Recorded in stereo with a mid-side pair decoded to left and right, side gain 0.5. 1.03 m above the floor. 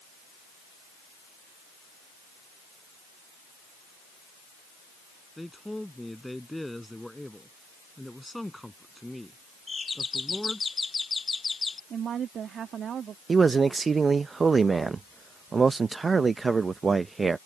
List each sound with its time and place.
5.4 s a man speaking: 5° left
9.7 s a doorbell: 25° left
11.9 s a woman speaking: 55° right
13.3 s a man speaking: 35° right